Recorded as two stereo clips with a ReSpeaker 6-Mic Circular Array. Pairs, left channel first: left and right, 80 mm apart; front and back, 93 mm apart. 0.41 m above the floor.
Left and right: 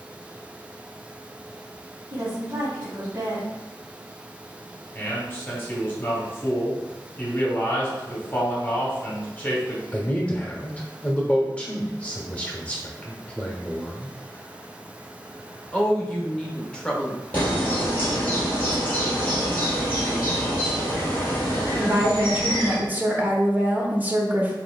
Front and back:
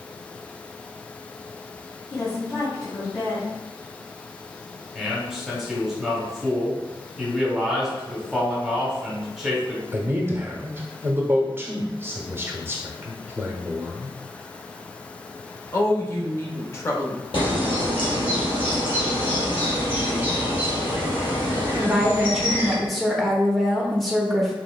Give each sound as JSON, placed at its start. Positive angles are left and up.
{"t": 2.1, "sound": "a woman speaking", "azimuth_deg": -40, "distance_m": 1.9}
{"t": 5.0, "sound": "a man speaking", "azimuth_deg": 95, "distance_m": 1.3}
{"t": 9.9, "sound": "a man speaking", "azimuth_deg": 145, "distance_m": 1.0}
{"t": 15.7, "sound": "a woman speaking", "azimuth_deg": 20, "distance_m": 0.9}
{"t": 17.3, "sound": "a bird", "azimuth_deg": 25, "distance_m": 1.9}
{"t": 21.8, "sound": "a woman speaking", "azimuth_deg": -90, "distance_m": 0.8}